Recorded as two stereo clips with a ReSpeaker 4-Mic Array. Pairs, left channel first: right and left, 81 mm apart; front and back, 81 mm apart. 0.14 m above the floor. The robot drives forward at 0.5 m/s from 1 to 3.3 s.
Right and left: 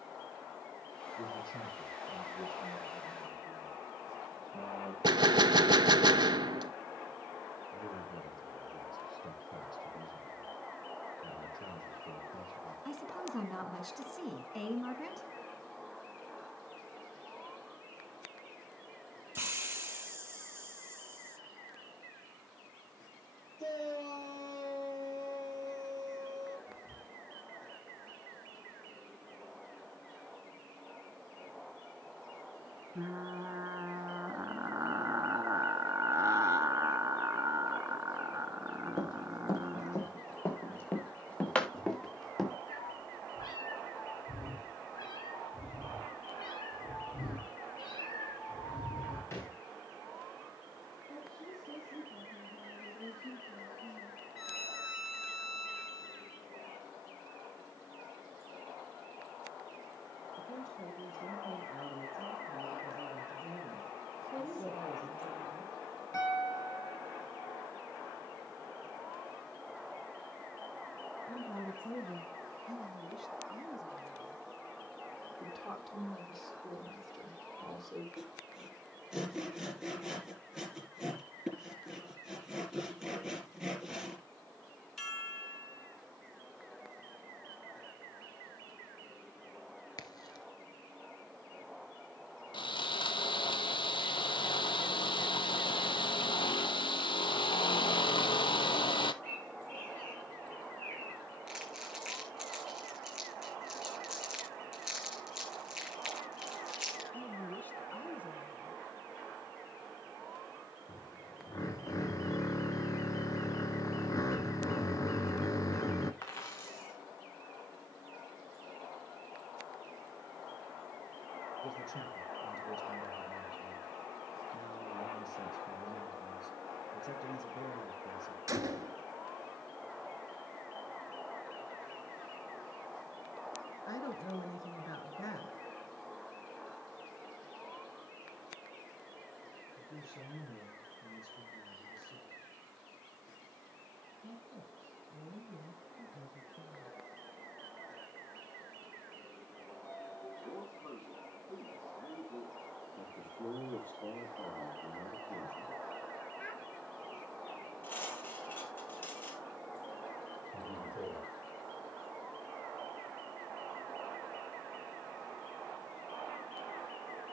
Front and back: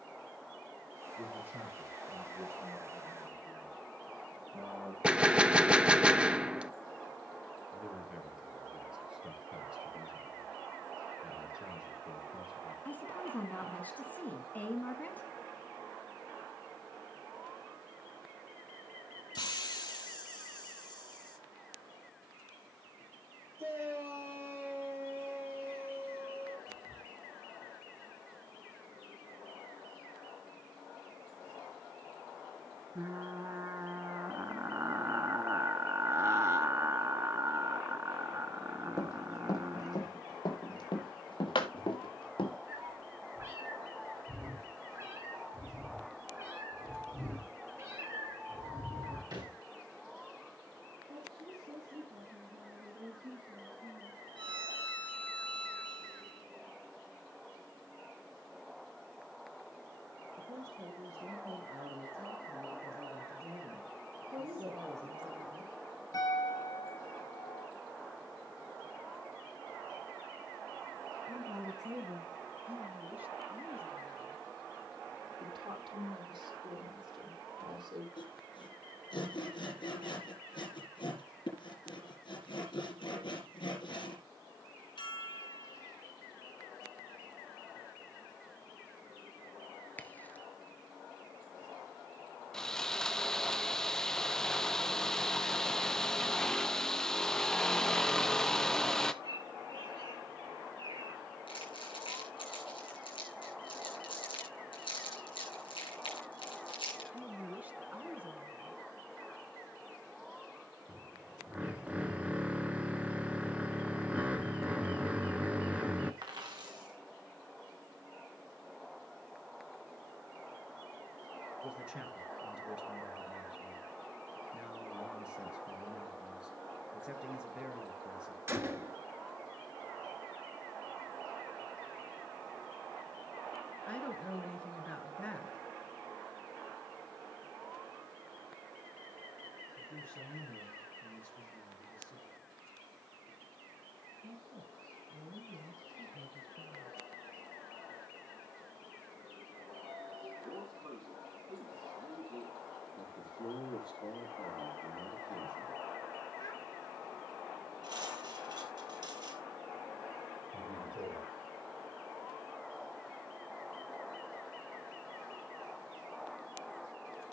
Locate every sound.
1.2 s a man speaking: 115° right, 4 m; by 4.9 s 130° right, 4.5 m
5.0 s a gunshot: 105° left, 0.5 m
7.7 s a man speaking: 100° right, 3.5 m
12.8 s a woman speaking: 5° right, 1.7 m
19.4 s a hiss: 30° left, 1.1 m
23.6 s a shout: 120° right, 4 m
26.7 s whispering: 100° left, 1.3 m
33.0 s frying: 135° left, 1.1 m
39.0 s running footsteps: 50° right, 3 m; by 42.6 s straight ahead, 2.5 m
42.7 s a cat meowing: 125° right, 4.5 m
49.3 s a thud: 150° right, 5 m
51.1 s a woman speaking: 170° right, 4.5 m
54.4 s a violin: 175° left, 4 m
60.4 s a woman speaking: 145° right, 4.5 m
64.3 s a woman speaking: 160° right, 8 m
66.1 s a piano: 45° right, 5.5 m
71.3 s a woman speaking: 150° right, 1.9 m
72.7 s a woman speaking: 165° left, 1.5 m
75.4 s a woman speaking: straight behind, 4.5 m
78.2 s sawing: 5° left, 4.5 m
85.0 s a chime: straight ahead, 4 m
90.0 s a crack: 65° right, 1.2 m
92.5 s sawing: 85° right, 0.7 m
99.2 s a bird: 165° right, 7 m
101.5 s crumpling: 5° left, 4 m
107.1 s a woman speaking: 130° right, 1.2 m
110.9 s a drill: 115° right, 1.0 m
116.2 s a dropped coin: 145° right, 2 m
121.6 s a man speaking: 105° right, 3 m
128.5 s a gunshot: 125° left, 0.9 m
133.9 s a woman speaking: 70° right, 1.5 m
139.8 s a man speaking: 60° right, 3 m
144.2 s a woman speaking: 150° left, 2.5 m
149.7 s a sliding door: 155° right, 5 m
153.0 s a man speaking: 25° right, 4.5 m
156.4 s a child speaking: 20° right, 1.6 m
157.8 s cutlery clinking: 155° right, 2.5 m
160.5 s a man speaking: 170° left, 8 m